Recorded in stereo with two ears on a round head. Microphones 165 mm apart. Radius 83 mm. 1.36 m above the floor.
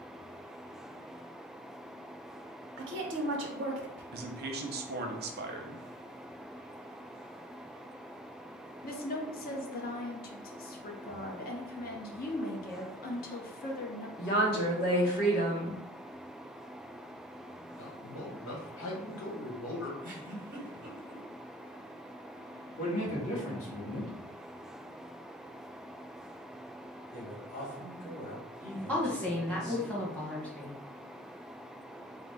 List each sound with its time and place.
2.8 s a woman speaking: 65° right (ahead or behind), 0.7 m
4.1 s a man speaking: 55° right (ahead or behind), 0.6 m
8.8 s a woman speaking: 50° left (ahead or behind), 0.8 m
14.2 s a woman speaking: 55° left (ahead or behind), 1.2 m
17.8 s a man speaking: 75° left (ahead or behind), 1.1 m
20.0 s a giggle: 45° right (ahead or behind), 1.0 m
22.8 s a man speaking: 40° left (ahead or behind), 1.5 m
27.1 s a man speaking: 40° left (ahead or behind), 1.5 m
28.9 s a woman speaking: 5° left (ahead or behind), 1.1 m